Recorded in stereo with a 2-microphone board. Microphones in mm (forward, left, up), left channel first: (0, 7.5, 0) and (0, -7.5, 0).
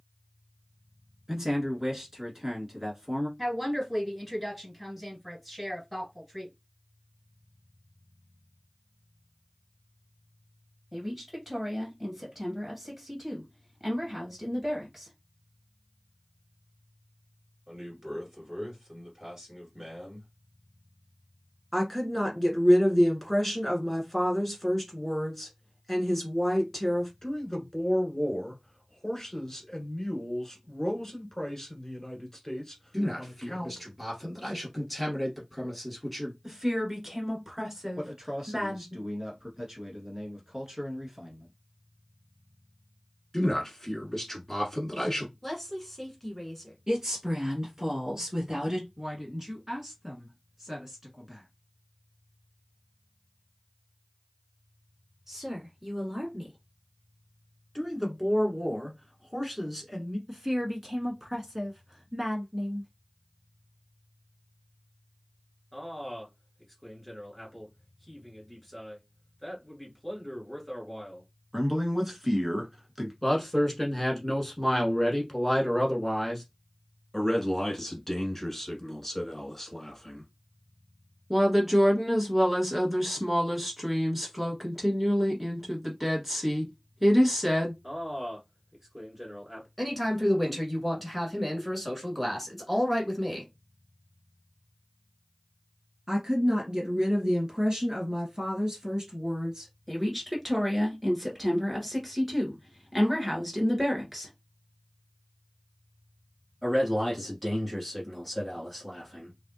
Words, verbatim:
Prince Andrew wished to return to that former... How wonderfully the introduction comes in for its share of thoughtful treatment. They reached Victoria in September of sixty-two and were housed in the barracks. A new birth of Earth and the passing of man. I could not get rid of the impression of my father's first words and his white tariff. During the Boer War, horses and mules rose in price in the United States. Do not fear, Mister Boffin, that I shall contaminate the premises which are... The fear became oppressive. What atrocities Mad... do we not perpetuate in the name of culture and refinement? Do not fear, Mister Boffin, that I shall... Leslie's safety razor. Its brand falls without it. Why didn't you ask them? Said a stickleback. Sir, you alarm me. During the Boer War, horses and... The fear became oppressive, maddening. Ah, exclaimed General Apple, heaving a deep sigh. That would be plunder worth our while. Trembling with fear, the... But Thurston had no smile ready, polite or otherwise. A red light is a danger signal, said Alice, laughing. While the Jordan, as well as other smaller streams, flow continually into the Dead Sea, it is said... Ah, exclaimed General Apple. Anytime through the winter you want to have him in for a social glass, it's all right with me. I could not get rid of the impression of my father's first words. They reached Victoria in September of sixty-two and were housed in the barracks. A red light is a danger signal, said Alice, laughing.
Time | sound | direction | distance
1.3 | a man speaking | 30° right (ahead or behind) | 1.4 m
3.4 | a woman speaking | 10° right (ahead or behind) | 1.6 m
10.9 | a woman speaking | 10° right (ahead or behind) | 2 m
17.7 | a man speaking | 40° right (ahead or behind) | 2 m
21.7 | a woman speaking | 5° left (ahead or behind) | 1.4 m
27.2 | a man speaking | 35° left (ahead or behind) | 1.4 m
32.9 | a man speaking | 5° left (ahead or behind) | 1.8 m
36.4 | a woman speaking | 30° right (ahead or behind) | 1.4 m
38.0 | a man speaking | 35° right (ahead or behind) | 1.4 m
43.3 | a man speaking | 15° left (ahead or behind) | 1.1 m
45.4 | a woman speaking | 20° left (ahead or behind) | 1.1 m
46.9 | a woman speaking | 30° right (ahead or behind) | 1.9 m
49.0 | a woman speaking | 25° right (ahead or behind) | 1.4 m
55.3 | a woman speaking | 20° right (ahead or behind) | 1.6 m
57.8 | a man speaking | 5° right (ahead or behind) | 1.3 m
60.3 | a woman speaking | 20° right (ahead or behind) | 1.1 m
65.7 | a man speaking | 5° right (ahead or behind) | 2.0 m
71.5 | a man speaking | 10° right (ahead or behind) | 1.2 m
73.2 | a man speaking | 15° left (ahead or behind) | 1.2 m
77.1 | a man speaking | 20° left (ahead or behind) | 1.1 m
81.3 | a woman speaking | 15° right (ahead or behind) | 1.3 m
87.8 | a man speaking | 20° right (ahead or behind) | 1.3 m
89.8 | a man speaking | centre (ahead or behind) | 1.3 m
96.1 | a woman speaking | 50° right (ahead or behind) | 2 m
99.9 | a woman speaking | 5° right (ahead or behind) | 1.6 m
106.6 | a man speaking | 5° left (ahead or behind) | 1.9 m